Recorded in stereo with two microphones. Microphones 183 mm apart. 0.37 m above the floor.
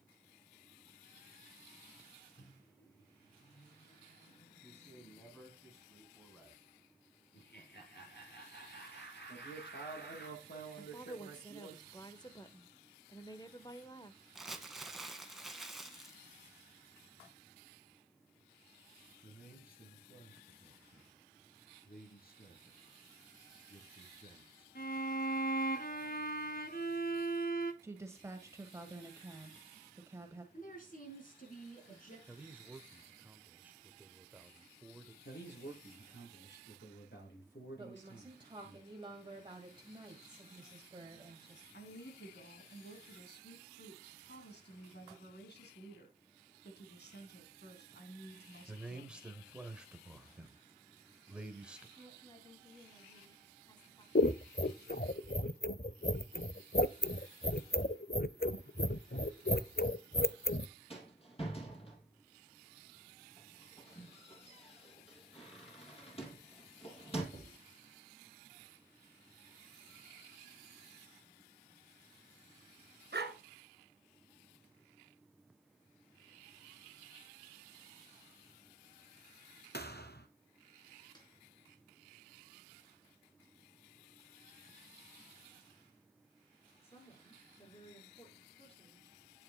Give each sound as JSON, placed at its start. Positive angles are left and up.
{"t": 2.4, "sound": "a microwave", "side_deg": 75, "distance_m": 2.5}
{"t": 4.6, "sound": "a man speaking", "side_deg": 10, "distance_m": 3.0}
{"t": 7.3, "sound": "laughter", "side_deg": 70, "distance_m": 5.5}
{"t": 9.3, "sound": "a man speaking", "side_deg": 85, "distance_m": 8.5}
{"t": 10.8, "sound": "a woman speaking", "side_deg": 25, "distance_m": 0.9}
{"t": 14.3, "sound": "crumpling", "side_deg": 0, "distance_m": 1.5}
{"t": 19.2, "sound": "a man speaking", "side_deg": 55, "distance_m": 5.5}
{"t": 24.8, "sound": "a violin", "side_deg": 55, "distance_m": 0.8}
{"t": 27.8, "sound": "a woman speaking", "side_deg": -15, "distance_m": 1.6}
{"t": 30.5, "sound": "a woman speaking", "side_deg": 50, "distance_m": 5.0}
{"t": 32.3, "sound": "a man speaking", "side_deg": -10, "distance_m": 1.2}
{"t": 35.2, "sound": "a man speaking", "side_deg": 80, "distance_m": 8.0}
{"t": 37.8, "sound": "a woman speaking", "side_deg": -25, "distance_m": 2.0}
{"t": 41.7, "sound": "a woman speaking", "side_deg": 70, "distance_m": 3.0}
{"t": 48.7, "sound": "a man speaking", "side_deg": -5, "distance_m": 1.5}
{"t": 52.0, "sound": "a woman speaking", "side_deg": 25, "distance_m": 3.0}
{"t": 54.1, "sound": "scissors", "side_deg": 60, "distance_m": 0.5}
{"t": 60.9, "sound": "a rattle", "side_deg": 30, "distance_m": 3.5}
{"t": 67.3, "sound": "a thud", "side_deg": 55, "distance_m": 4.0}
{"t": 73.1, "sound": "a dog barking", "side_deg": -70, "distance_m": 2.0}
{"t": 79.7, "sound": "a thud", "side_deg": 65, "distance_m": 1.0}
{"t": 81.2, "sound": "a snare drum", "side_deg": 25, "distance_m": 4.0}
{"t": 86.8, "sound": "a woman speaking", "side_deg": 35, "distance_m": 5.0}